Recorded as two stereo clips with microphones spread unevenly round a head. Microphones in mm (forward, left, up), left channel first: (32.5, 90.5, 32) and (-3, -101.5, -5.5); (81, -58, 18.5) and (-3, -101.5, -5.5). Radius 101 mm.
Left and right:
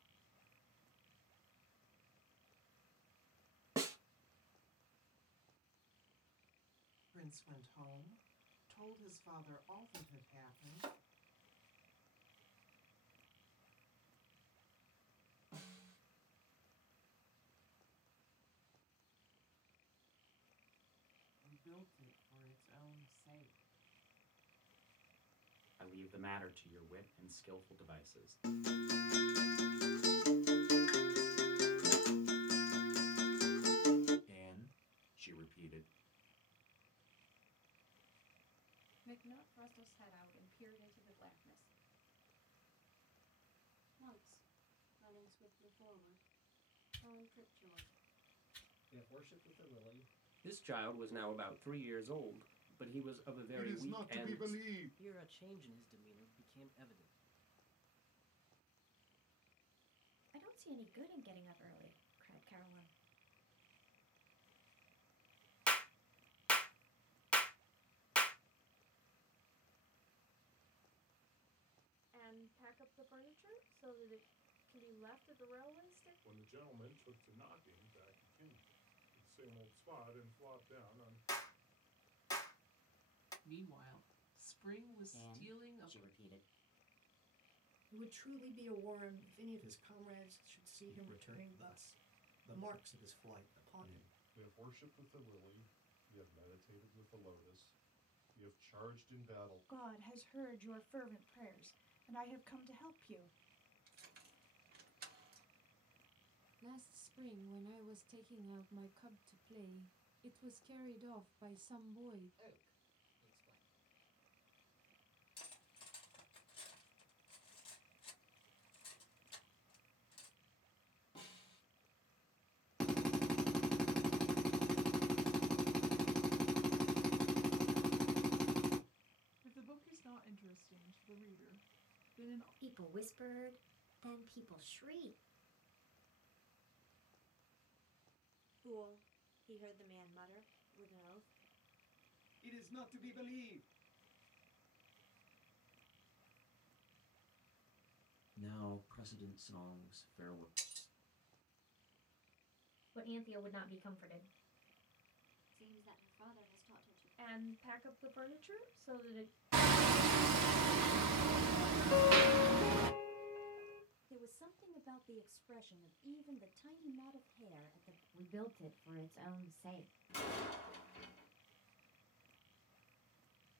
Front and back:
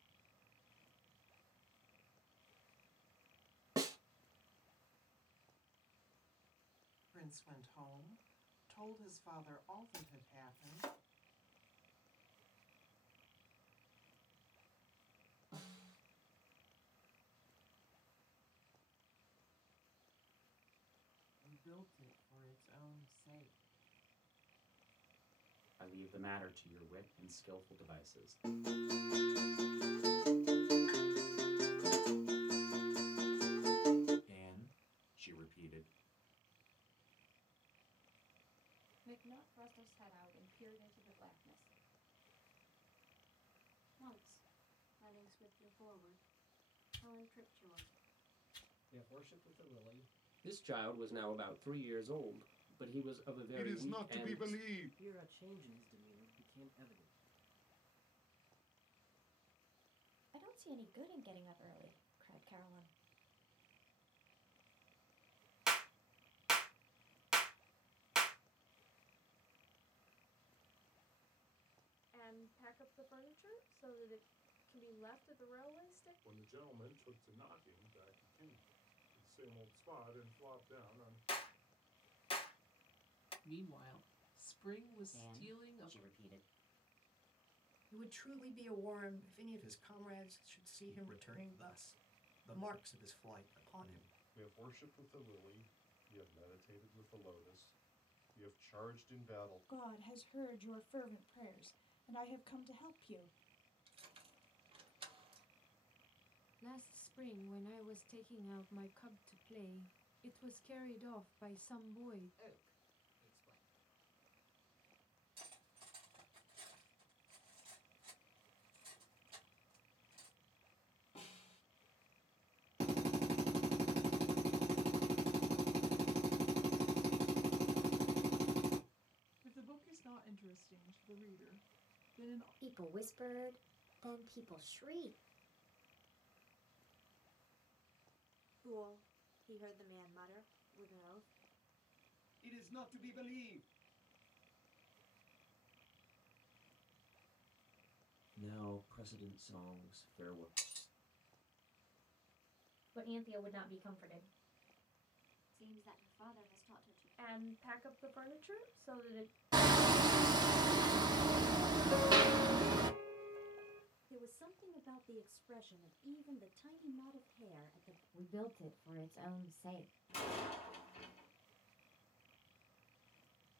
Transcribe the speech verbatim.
Prince went home, told his father all that had happened. And built it for its own sake. I leave the matter to your wit and skillful devices. And, she repeated, McNutt thrust his head out and peered into the blackness. Once, running swiftly forward, Helen tripped George. We have worshipped with the lily. This child was now about three years old, but he was of a very weak It is weak not to be believed. Here a change in his demeanor became evident. I don't see any good in getting up early, cried Caroline. And pack up the furniture so that it can be left at the railway station? When the gentleman took to knocking, back he came. The same old spot and flopped down on... Meanwhile, Spring was and stealing up... She repeated. It would truly be a warrant if any of his comrades should see him returning thus, the marks of his flight upon him. We have worshipped with the lily, we have meditated with the lotus, we have charged in battle. God has heard your fervent prayers, and I have come to help you. Last spring, when I was taking out my cub to play, it was carried off by some boy. Oak, he explained. If the book is not interesting to the reader, then an... People whispered, then people shrieked. Fool, he heard the man mutter with an oath. It is not to be believed. Now, precedent songs, farewell. But Anthea would not be comforted. Seems that her father has taught her to... And pack up the furniture so that it... There was something about the expression of even the tiny knot of hair at the... We built it for its own sake.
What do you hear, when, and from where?
3.8 s a snare drum: 160° right, 0.6 m
7.1 s a woman speaking: 45° right, 1.7 m
9.9 s chopping: 35° right, 1.0 m
15.5 s a snare drum: 165° right, 1.3 m
21.4 s a woman speaking: 15° right, 1.7 m
25.8 s a man speaking: 165° right, 1.1 m
28.4 s a guitar: 105° left, 0.5 m
34.3 s a man speaking: 20° left, 0.8 m
39.0 s a woman speaking: 145° left, 1.3 m
44.0 s a woman speaking: 50° right, 1.7 m
46.9 s a whoosh: 5° left, 1.4 m
48.9 s a man speaking: 20° left, 1.6 m
50.4 s a man speaking: 170° right, 0.7 m
53.5 s a man speaking: 75° right, 0.8 m
55.0 s a man speaking: straight behind, 0.6 m
60.3 s a woman speaking: 130° right, 0.8 m
65.7 s a clap: 175° right, 0.6 m
72.1 s a woman speaking: 40° right, 0.8 m
76.2 s a man speaking: 135° right, 1.3 m
81.3 s a clap: 5° left, 1.1 m
83.4 s a woman speaking: 10° right, 1.6 m
85.1 s a man speaking: 135° left, 0.7 m
87.9 s a man speaking: 65° right, 1.5 m
94.3 s a man speaking: 35° right, 1.8 m
99.7 s a woman speaking: 5° right, 0.8 m
103.9 s keys jangling: 140° right, 1.0 m
106.6 s a woman speaking: 60° right, 0.6 m
112.4 s a man speaking: 45° right, 1.9 m
115.4 s cutlery clinking: 145° left, 0.8 m
121.2 s a snare drum: 10° left, 1.6 m
122.8 s a drill: 165° left, 0.7 m
129.4 s a woman speaking: 140° right, 0.7 m
132.6 s a woman speaking: 105° right, 0.9 m
138.6 s a woman speaking: 145° right, 0.7 m
142.4 s a man speaking: 20° left, 1.8 m
148.4 s a man speaking: 65° left, 0.7 m
150.6 s breaking glass: 45° right, 1.8 m
152.9 s a woman speaking: 130° left, 1.0 m
155.5 s a woman speaking: 40° right, 1.9 m
157.2 s a woman speaking: 115° right, 1.1 m
159.5 s hammering: 105° right, 0.8 m
161.9 s a piano: 155° left, 1.0 m
164.1 s a woman speaking: 140° right, 0.9 m
168.1 s a woman speaking: 20° right, 0.7 m
170.1 s a door slam: 20° left, 1.3 m